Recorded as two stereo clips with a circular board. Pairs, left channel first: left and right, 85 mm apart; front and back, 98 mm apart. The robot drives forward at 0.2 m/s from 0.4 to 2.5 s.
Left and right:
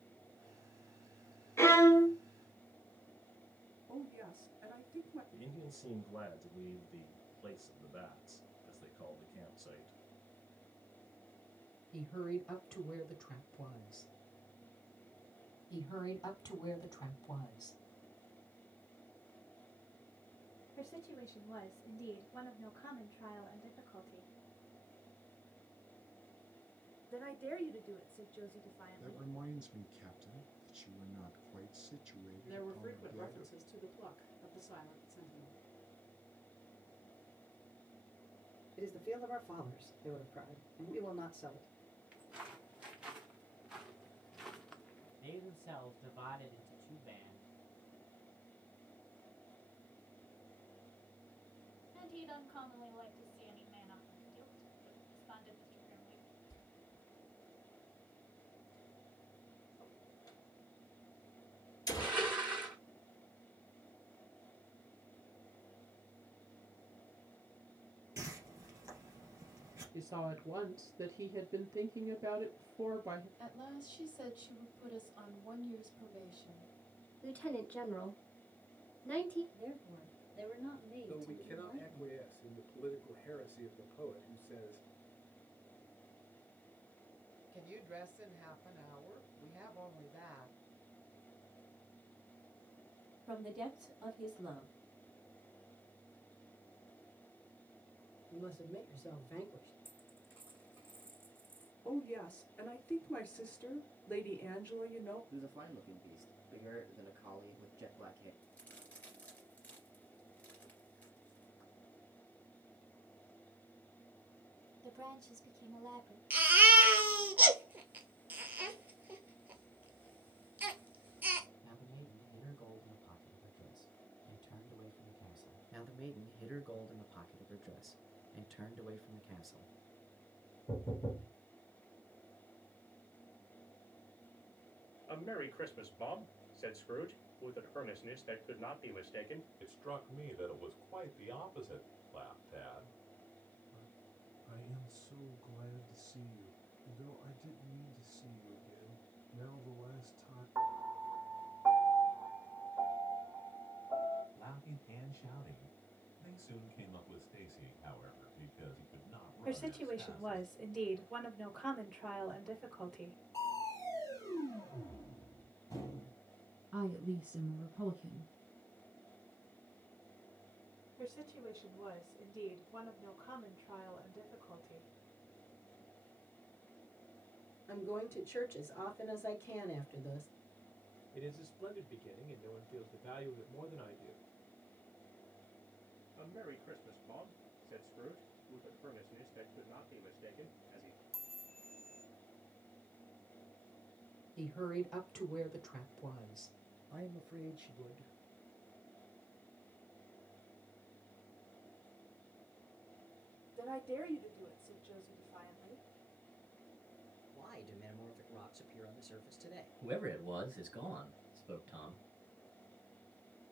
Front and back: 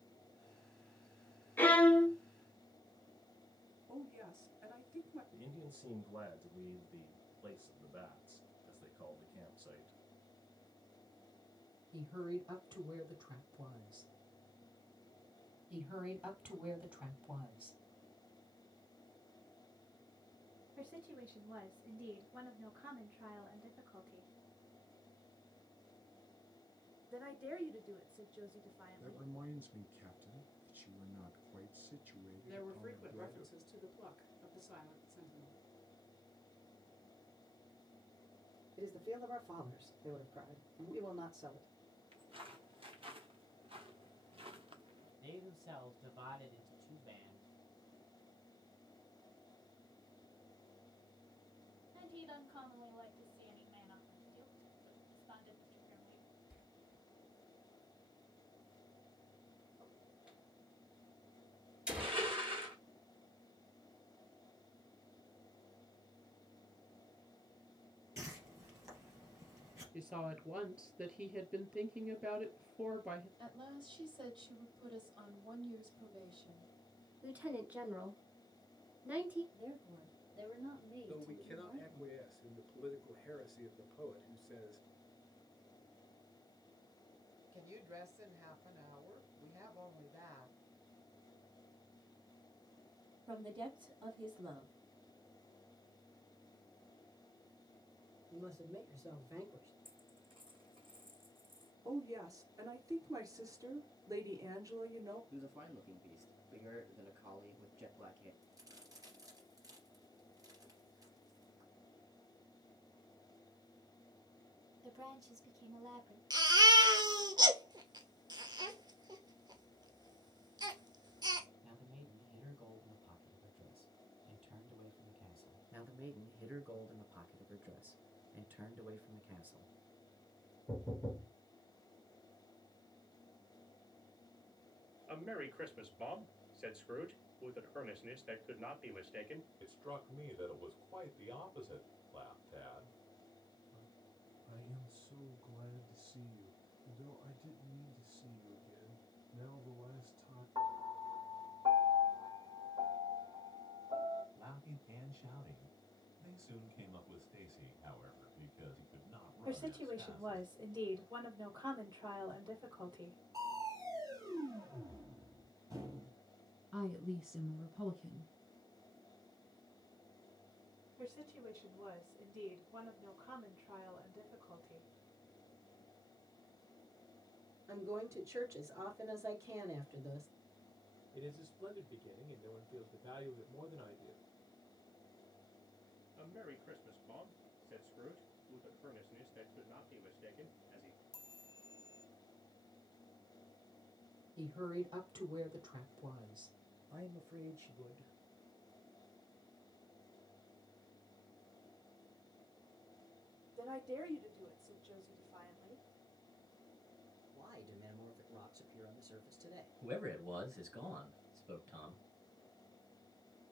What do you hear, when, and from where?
1.6 s a violin: 55° left, 0.5 m; by 2.2 s 75° left, 0.5 m
3.9 s a woman speaking: 145° right, 1.7 m
5.3 s a man speaking: 170° left, 1.7 m
11.9 s a woman speaking: 175° left, 2.5 m
15.7 s a woman speaking: 105° left, 2 m
20.8 s a woman speaking: 115° left, 1.4 m
27.1 s a woman speaking: 130° left, 1.3 m
29.0 s a man speaking: 150° right, 1.3 m
32.5 s a woman speaking: 90° left, 2 m
38.8 s a man speaking: 170° left, 2 m
42.1 s footsteps: 165° right, 2 m; by 45.1 s 165° left, 0.8 m
45.2 s a man speaking: 145° right, 1.8 m
51.9 s a woman speaking: straight behind, 2.5 m
56.5 s a door slam: 105° left, 1.6 m
61.9 s crushing: 160° right, 2.5 m
68.2 s a whoosh: 135° right, 2 m
69.9 s a woman speaking: 110° right, 1.6 m
73.4 s a woman speaking: 155° right, 3 m
77.2 s a woman speaking: 135° left, 1.3 m
79.5 s a woman speaking: 170° right, 2 m
81.1 s a man speaking: 85° left, 1.4 m
87.5 s a woman speaking: 150° right, 1.4 m
93.3 s a woman speaking: 170° right, 3 m
98.3 s a man speaking: 140° left, 1.9 m
99.8 s a dropped coin: 155° right, 2.5 m
101.8 s a woman speaking: 150° left, 1.8 m
105.3 s a man speaking: 135° right, 2.5 m
108.4 s a crack: 155° left, 2 m
114.8 s a woman speaking: 140° right, 2.5 m
116.3 s a baby crying: 150° right, 0.9 m
121.6 s a man speaking: 105° left, 2 m
125.7 s a man speaking: straight behind, 1.2 m
130.7 s knocking: 70° left, 1.3 m
135.1 s a man speaking: 105° left, 1.7 m
139.6 s a man speaking: 165° right, 3 m
143.7 s a man speaking: 140° right, 2.5 m
150.6 s a piano: 160° right, 2.5 m
154.3 s a man speaking: 135° left, 2 m
159.4 s a woman speaking: straight behind, 2.5 m
163.3 s crushing: 130° left, 1.9 m
166.7 s a woman speaking: 110° right, 1.3 m
171.0 s a woman speaking: 140° right, 3 m
177.7 s a woman speaking: 140° left, 1.8 m
181.1 s a man speaking: 175° left, 2.5 m
186.2 s a man speaking: 125° right, 2 m
191.1 s a chime: 45° left, 0.9 m
194.4 s a woman speaking: 175° left, 2 m
196.9 s a man speaking: 155° right, 1.4 m
203.6 s a woman speaking: 150° right, 2.5 m
207.3 s a man speaking: 175° left, 1.5 m
209.8 s a man speaking: 145° right, 2 m